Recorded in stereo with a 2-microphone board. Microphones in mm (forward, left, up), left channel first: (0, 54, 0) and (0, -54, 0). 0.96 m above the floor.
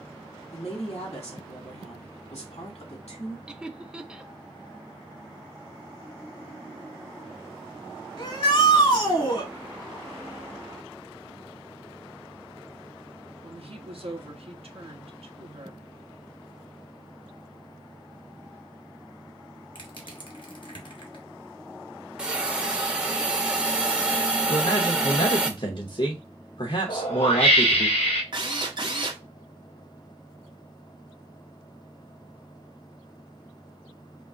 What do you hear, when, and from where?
0.5 s a woman speaking: 80° left, 2 m
3.5 s laughter: 10° right (ahead or behind), 0.5 m
8.2 s a shout: 45° left (ahead or behind), 1.9 m
13.4 s a woman speaking: 60° right (ahead or behind), 1.2 m
19.8 s crushing: 50° left (ahead or behind), 1.4 m
22.2 s a hiss: 10° right (ahead or behind), 0.8 m
24.5 s a man speaking: 60° left (ahead or behind), 0.9 m
26.9 s a whoosh: 75° left (ahead or behind), 2 m
28.3 s a drill: 45° right (ahead or behind), 1.1 m